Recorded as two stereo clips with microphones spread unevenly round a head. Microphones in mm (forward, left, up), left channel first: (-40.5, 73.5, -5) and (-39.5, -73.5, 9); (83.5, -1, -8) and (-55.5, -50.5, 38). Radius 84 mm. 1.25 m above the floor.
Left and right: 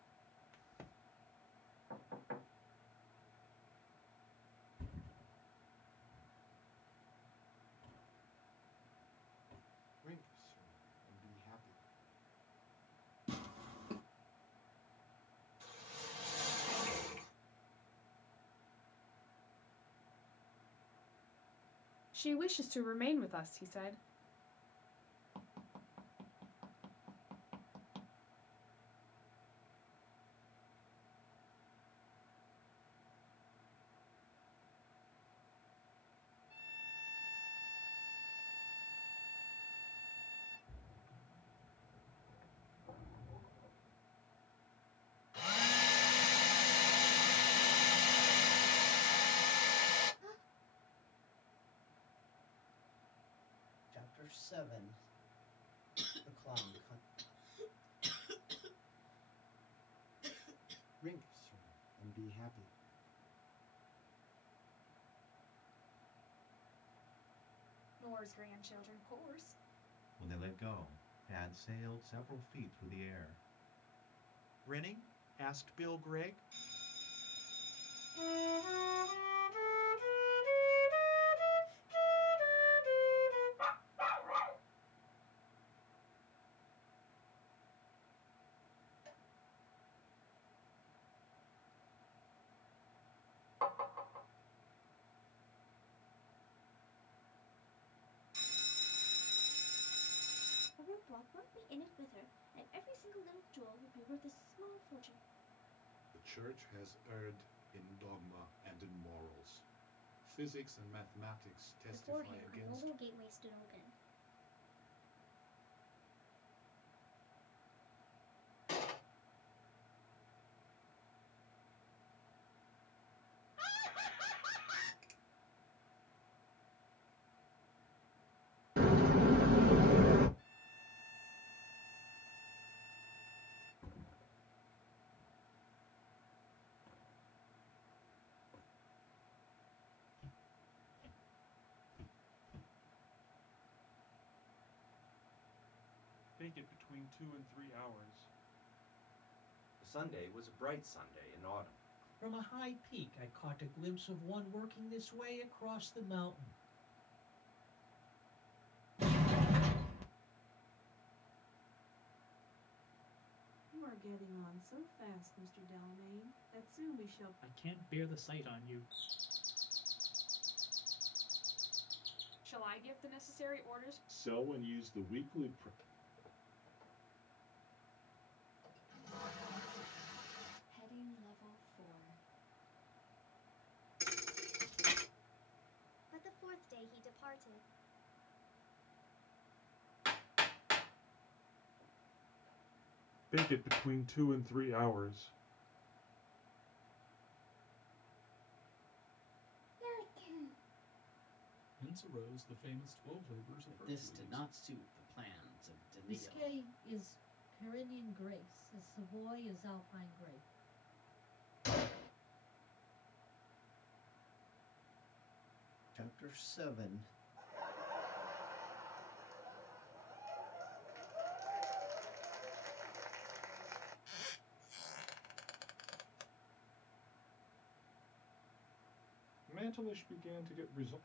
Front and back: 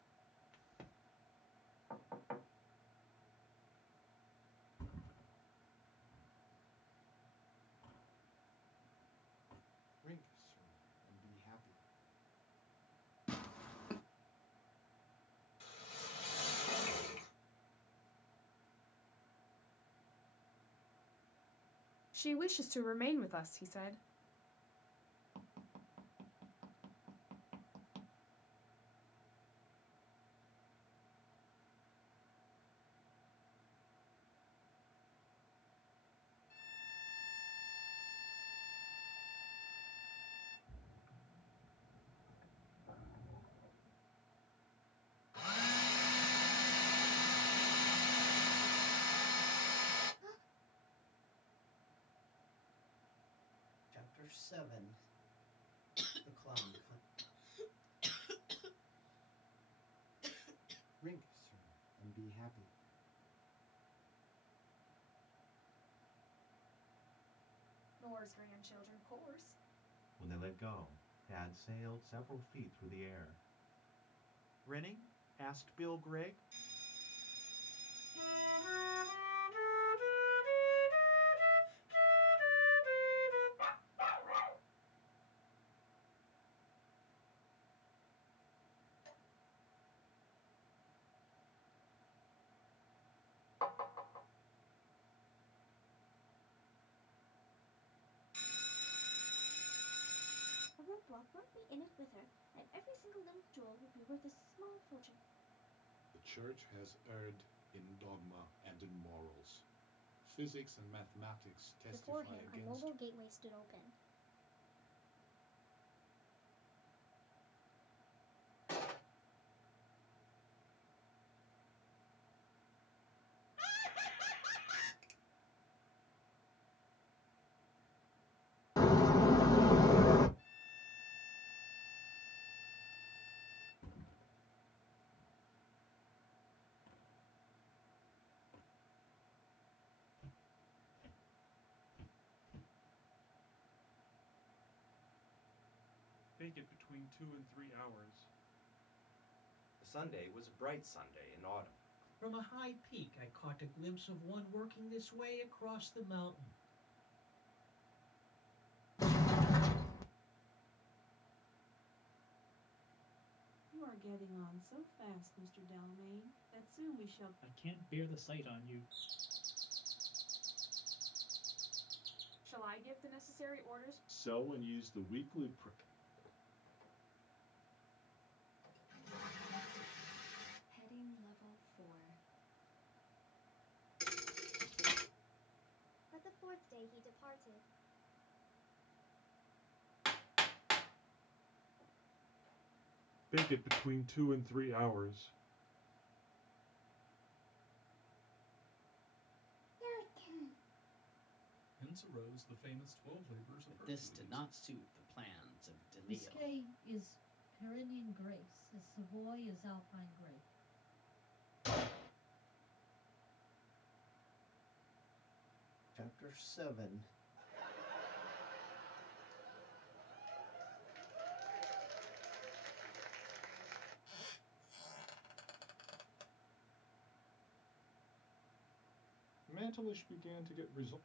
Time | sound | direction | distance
0.5 | a crack | 135° right | 0.9 m
1.9 | knocking | 75° right | 1.2 m
4.8 | a thud | 60° right | 1.6 m
10.0 | a man speaking | 45° left | 0.9 m
13.3 | tearing paper | 45° right | 0.6 m
15.6 | a whoosh | 40° right | 1.0 m
22.1 | a woman speaking | 30° left | 0.5 m
25.4 | tapping | 135° right | 0.6 m
36.5 | a violin | 10° right | 1.1 m
40.7 | a splash | 65° left | 1.7 m
45.3 | a hair dryer | 100° left | 1.7 m
50.2 | a gasp | 115° right | 0.8 m
53.9 | a man speaking | 30° left | 1.6 m
56.0 | a cough | 65° right | 1.3 m
61.0 | a man speaking | 80° left | 1.4 m
68.0 | a woman speaking | 90° left | 1.1 m
70.2 | a man speaking | 90° left | 1.4 m
74.7 | a man speaking | 95° left | 0.6 m
76.5 | a bell | 115° right | 1.4 m
78.2 | a flute | 40° left | 1.8 m
83.6 | a dog barking | straight ahead | 0.7 m
89.0 | dripping | 50° right | 1.7 m
93.6 | tapping | 60° right | 0.6 m
98.3 | a bell | 85° right | 0.8 m
100.8 | a woman speaking | 75° left | 0.6 m
106.1 | a man speaking | 100° right | 0.9 m
111.9 | a woman speaking | 95° right | 0.5 m
118.7 | a gunshot | 110° left | 1.1 m
123.6 | laughter | 35° left | 0.9 m
125.0 | a finger snap | 115° right | 0.9 m
128.8 | a door slam | 50° right | 0.6 m
130.4 | a violin | 50° left | 1.6 m
133.8 | a thud | 20° left | 0.6 m
140.2 | footsteps | 80° left | 1.6 m
146.4 | a man speaking | 40° left | 0.7 m
149.8 | a man speaking | 35° left | 1.2 m
152.2 | a man speaking | 40° left | 1.5 m
159.0 | a sliding door | 60° right | 0.5 m
163.7 | a woman speaking | 100° right | 1.1 m
167.4 | a man speaking | 70° left | 0.9 m
168.9 | a doorbell | 165° left | 0.6 m
172.4 | a woman speaking | 120° left | 0.9 m
174.1 | a man speaking | 35° right | 1.2 m
175.8 | a toilet flushing | 20° left | 1.0 m
180.7 | a woman speaking | 35° left | 1.8 m
184.0 | a thud | 100° right | 0.5 m
186.1 | a woman speaking | 100° left | 0.7 m
190.1 | hammering | 70° right | 1.0 m
193.3 | a man speaking | 125° left | 0.6 m
199.8 | a child speaking | 55° right | 0.8 m
201.8 | a man speaking | 45° left | 1.7 m
203.7 | a man speaking | 70° right | 1.0 m
206.1 | a man speaking | 65° left | 1.4 m
211.7 | a gunshot | 85° left | 1.5 m
215.9 | a man speaking | 90° left | 1.4 m
217.4 | laughter | 160° right | 0.5 m
224.1 | a squeak | 90° left | 0.5 m
229.5 | a man speaking | straight ahead | 0.8 m